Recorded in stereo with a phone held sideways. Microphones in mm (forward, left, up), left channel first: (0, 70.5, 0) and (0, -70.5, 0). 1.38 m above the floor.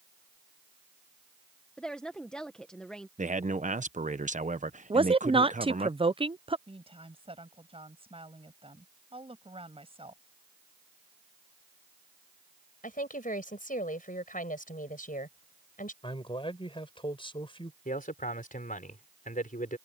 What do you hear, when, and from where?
1.8 s a woman speaking: 5° left (ahead or behind)
3.2 s a man speaking: 60° right (ahead or behind)
4.9 s a woman speaking: 40° right (ahead or behind)
6.7 s a woman speaking: 40° right (ahead or behind)
12.8 s a woman speaking: 70° left (ahead or behind)
16.0 s a man speaking: 40° left (ahead or behind)
17.9 s a man speaking: 70° left (ahead or behind)